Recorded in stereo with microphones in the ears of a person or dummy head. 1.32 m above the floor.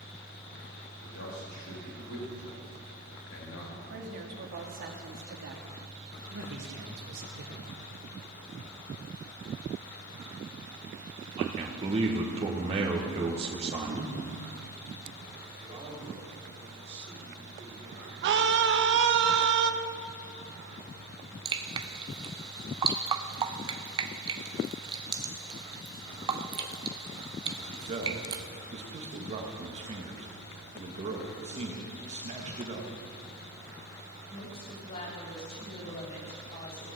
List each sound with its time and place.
1.0 s a man speaking: 60° left (ahead or behind), 5.5 m
3.8 s a woman speaking: 50° right (ahead or behind), 2 m
6.3 s a man speaking: 65° right (ahead or behind), 1.9 m
11.4 s a man speaking: 35° right (ahead or behind), 1.5 m
15.6 s a man speaking: 40° right (ahead or behind), 3.5 m
18.2 s a scream: 70° right (ahead or behind), 1.2 m
21.4 s dripping: 20° right (ahead or behind), 0.7 m
27.6 s a man speaking: 30° right (ahead or behind), 1.5 m
34.3 s a woman speaking: 35° left (ahead or behind), 3.5 m